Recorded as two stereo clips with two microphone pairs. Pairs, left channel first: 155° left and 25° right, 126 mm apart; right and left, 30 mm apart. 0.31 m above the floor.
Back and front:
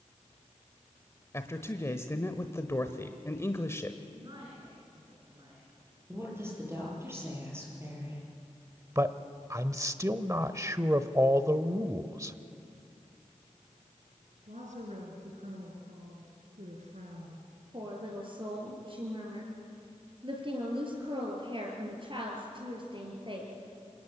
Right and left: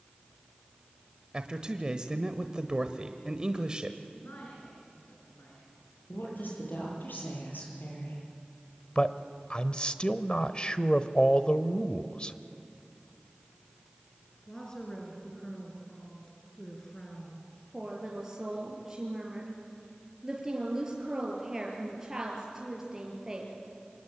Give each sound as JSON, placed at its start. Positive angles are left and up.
{"t": 1.3, "sound": "a man speaking", "azimuth_deg": 120, "distance_m": 1.1}
{"t": 4.1, "sound": "a woman speaking", "azimuth_deg": -80, "distance_m": 5.5}
{"t": 6.1, "sound": "a woman speaking", "azimuth_deg": -100, "distance_m": 9.5}
{"t": 8.9, "sound": "a man speaking", "azimuth_deg": -70, "distance_m": 1.0}
{"t": 14.5, "sound": "a woman speaking", "azimuth_deg": -15, "distance_m": 4.0}
{"t": 17.7, "sound": "a woman speaking", "azimuth_deg": 20, "distance_m": 5.5}